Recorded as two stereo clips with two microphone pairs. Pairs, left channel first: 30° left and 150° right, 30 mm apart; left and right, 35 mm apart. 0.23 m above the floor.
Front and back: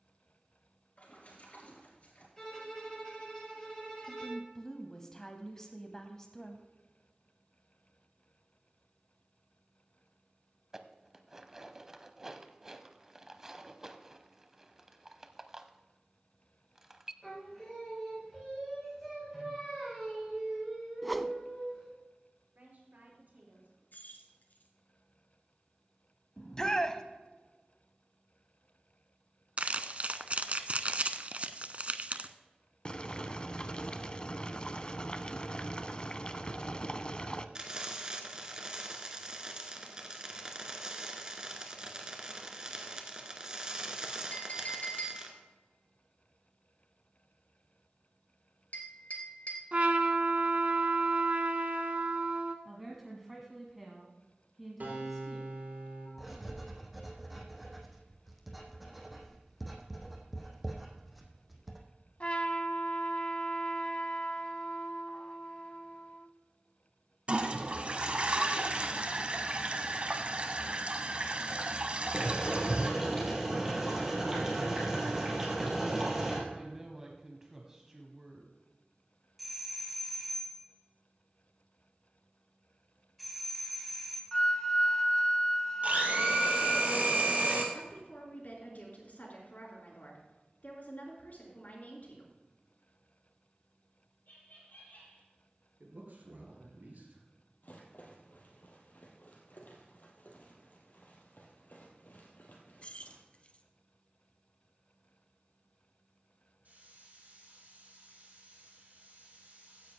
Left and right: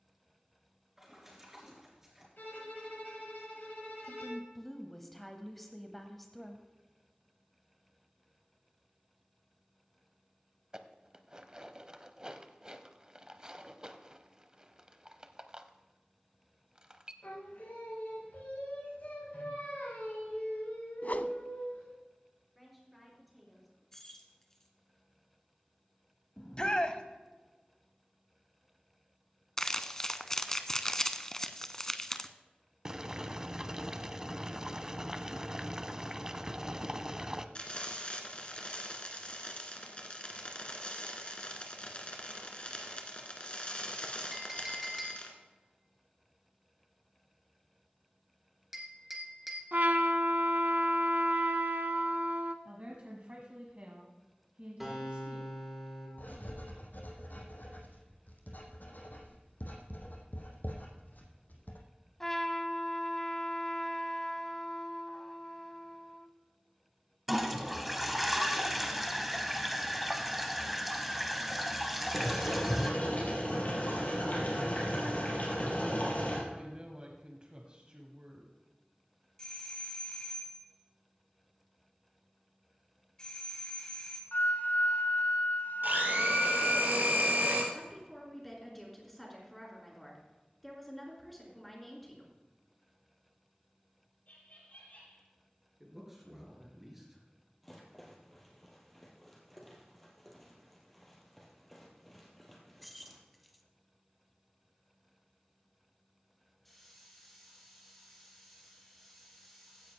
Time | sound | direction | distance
1.0 | a splash | 10° right | 4 m
2.4 | a violin | 100° left | 6 m
4.0 | a woman speaking | 10° left | 1.0 m
10.7 | dishes clattering | 100° right | 0.6 m
17.2 | singing | 115° left | 6 m
21.0 | a whoosh | 115° left | 0.5 m
22.6 | a woman speaking | straight behind | 4.5 m
23.9 | keys jangling | 15° left | 1.6 m
26.4 | a shout | 70° left | 1.0 m
29.6 | crumpling | 165° left | 0.6 m
32.9 | boiling | 20° right | 0.5 m
37.5 | frying | 145° left | 1.5 m
44.3 | a clink | 5° right | 2 m
49.7 | a trumpet | 115° right | 0.8 m
52.6 | a woman speaking | 65° right | 1.4 m
54.8 | a guitar | 175° right | 5 m
56.2 | writing | 120° left | 1.9 m
62.2 | a trumpet | 15° left | 0.8 m
67.3 | a toilet flushing | 175° right | 1.0 m
72.1 | boiling | 130° left | 4 m
76.5 | a woman speaking | 95° right | 1.2 m
79.4 | a doorbell | 120° left | 1.5 m
84.3 | a flute | 95° left | 0.9 m
85.8 | a blender | 110° right | 2.5 m
87.7 | a woman speaking | 5° left | 4 m
94.3 | laughter | 55° left | 5.5 m
95.8 | a man speaking | 170° right | 3 m
97.6 | a rattle | 5° left | 2.5 m
102.8 | keys jangling | straight ahead | 1.1 m
106.7 | a hiss | straight behind | 5 m